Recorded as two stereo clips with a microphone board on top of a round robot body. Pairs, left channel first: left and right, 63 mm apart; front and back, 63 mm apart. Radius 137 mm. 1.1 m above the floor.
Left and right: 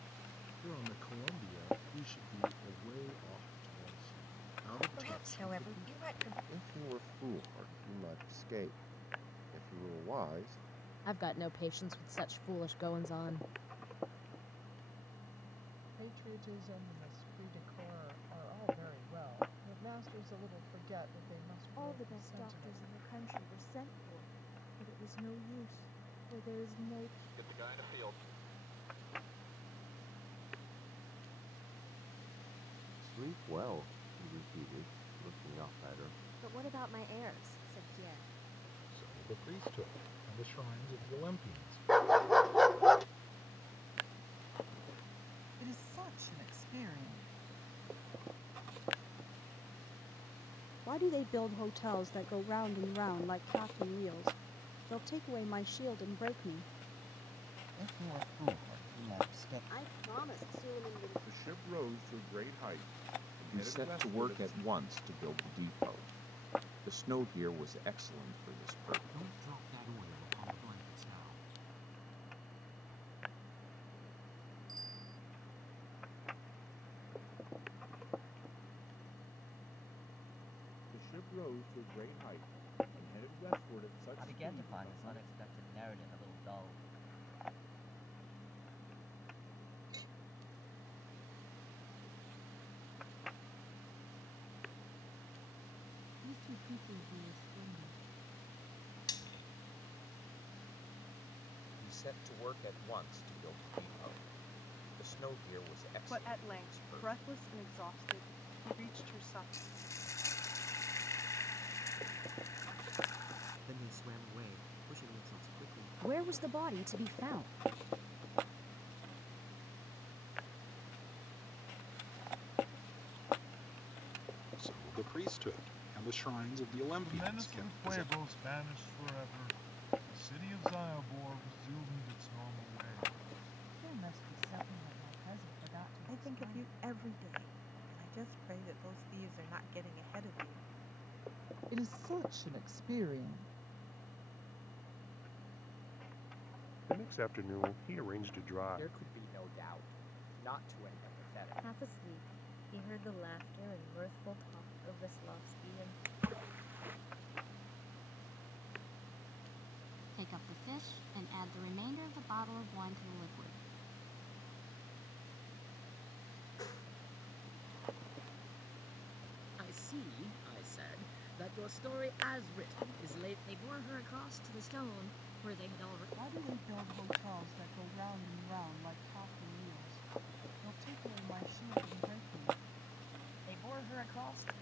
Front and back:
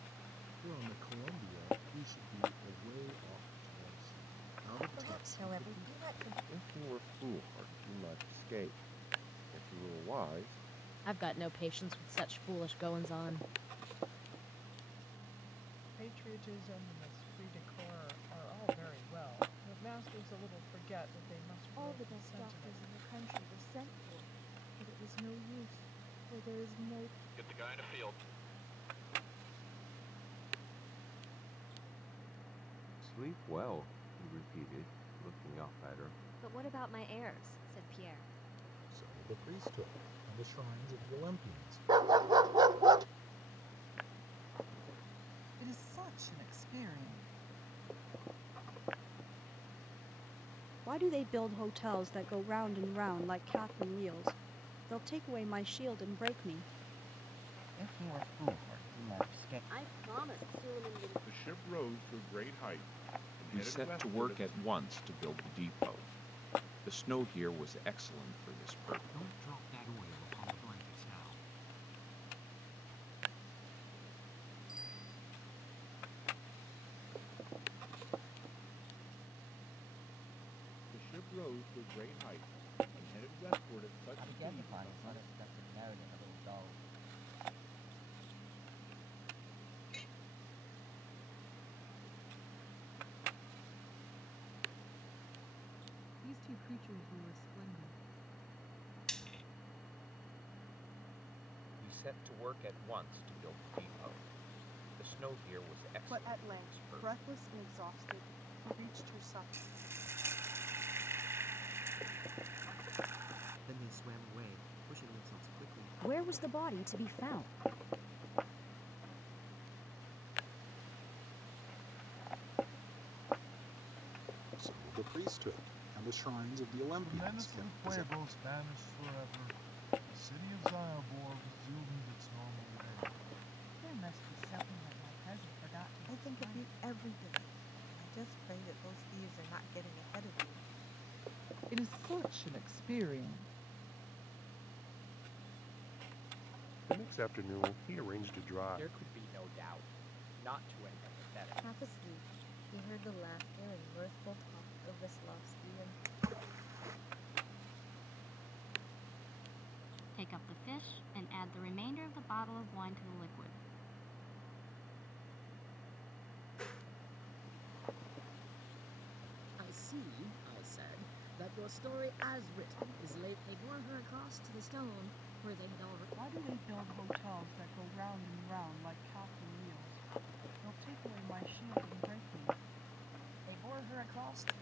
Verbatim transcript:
Here on the Columbia, we should be away off the out of Perhaps, however, you might... If you were foolhardy, you might escape. If you were wise... I've got no patience with such foolish goings-on. Patriotism and esprit de corps are all very well, but masters a little forget that they must... All the best doctors in the country were sent for, but it was no use, for there is no... Get the guy in the field. Sleep well, he repeated, looking up at her. But what about my heirs? Said Pierre. So the priesthood and the shrines of the Olympians. It is such an experience. Why do they build hotels that go round and round like casting wheels? They'll take away my shield and break me. If you were foolhardy, you might escape. I promised Suleiman would... The ship rose to a great height. We set to work at once to build the depot. The snow here was excellent for this purpose. Don't drop that oil upon the blankets now. The ship rose to a great height and headed westward at such speed. I began to find his unexpected narrative a little dull. These two creatures were resplendent. We set to work at once to build the depot. The snow here was excellent. But at length, breathless and exhausted, he reached her supper. Then they swam away, pushing themselves quickly. Where was the body to be found? So the priesthood and the shrines of the Olympians. The menace of the Pueblos vanished forever. The city of Diabor resumed its normal way. There must be something that my cousin forgot to I think of you every day, and I just pray that those thieves are not getting ahead of you. It is such an experience. The next afternoon, he arranged a drive. There could be no doubt. Not too empathetic. Half asleep, he heard the laughter and mirthful talk of Veslovsky and... Take up the fish and add the remainder of the bottle of wine to the liquid. I see, I said, that your story as written is lately bore her across to the stone where they had already... Why do they build hotels that go round and round like casting wheels? They'll take away my shield and break me. They bore her across to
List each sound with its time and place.
0.6 s a man speaking: 170° left
5.0 s a woman speaking: 170° left
6.5 s a man speaking: 125° right
11.1 s a woman speaking: 80° left
16.0 s a woman speaking: 80° right
21.8 s a woman speaking: 135° left
27.4 s a man speaking: 95° right
33.0 s a man speaking: 75° right
36.4 s a woman speaking: 75° right
38.9 s a man speaking: 160° left
41.9 s a dog barking: straight behind
45.6 s a woman speaking: 140° right
50.9 s a woman speaking: 100° left
57.8 s a man speaking: 110° right
59.7 s a woman speaking: 115° left
61.3 s a man speaking: 65° right
63.5 s a man speaking: 85° right
69.1 s a man speaking: 75° right
74.7 s a bicycle bell: 100° right
80.9 s a man speaking: 65° left
84.2 s a man speaking: 175° right
89.9 s a clink: 85° right
96.2 s a woman speaking: 85° right
99.1 s frying: 80° left
101.8 s a man speaking: 115° left
106.1 s a woman speaking: 165° left
109.5 s frying: 130° left
113.7 s a man speaking: 135° right
116.0 s a woman speaking: 45° right
124.6 s a man speaking: 170° left
127.0 s a man speaking: 165° right
133.8 s a woman speaking: 95° right
136.1 s a woman speaking: 35° right
141.7 s a woman speaking: 105° right
146.9 s a man speaking: 45° left
148.8 s a man speaking: 115° left
151.6 s a woman speaking: 35° left
156.1 s a splash: 145° right
160.1 s a woman speaking: 65° right
166.6 s a whoosh: 75° left
169.6 s a man speaking: 170° right
173.5 s a woman speaking: 175° left
176.2 s a woman speaking: 120° right
183.5 s a woman speaking: 150° left